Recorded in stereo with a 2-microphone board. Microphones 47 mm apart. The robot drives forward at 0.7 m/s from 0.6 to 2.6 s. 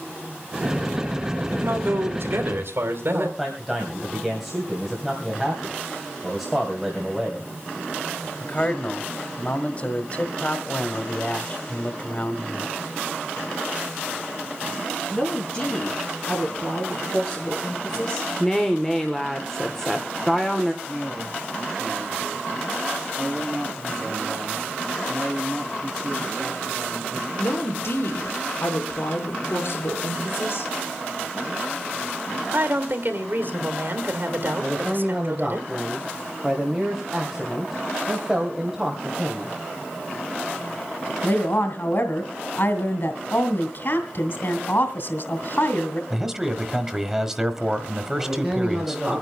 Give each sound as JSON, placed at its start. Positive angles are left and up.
{"t": 1.5, "sound": "a man speaking", "side_deg": -60, "distance_m": 2.5}
{"t": 3.1, "sound": "a man speaking", "side_deg": -5, "distance_m": 3.0}
{"t": 8.4, "sound": "a man speaking", "side_deg": 35, "distance_m": 1.7}
{"t": 15.1, "sound": "a woman speaking", "side_deg": 25, "distance_m": 6.5}
{"t": 18.4, "sound": "a woman speaking", "side_deg": 10, "distance_m": 1.3}
{"t": 20.8, "sound": "a man speaking", "side_deg": 5, "distance_m": 7.0}
{"t": 27.4, "sound": "a woman speaking", "side_deg": 80, "distance_m": 4.5}
{"t": 32.5, "sound": "a woman speaking", "side_deg": -50, "distance_m": 1.9}
{"t": 34.6, "sound": "a man speaking", "side_deg": -10, "distance_m": 2.5}
{"t": 41.2, "sound": "a woman speaking", "side_deg": 55, "distance_m": 2.5}
{"t": 46.1, "sound": "a man speaking", "side_deg": -5, "distance_m": 1.2}
{"t": 48.2, "sound": "a man speaking", "side_deg": 0, "distance_m": 9.5}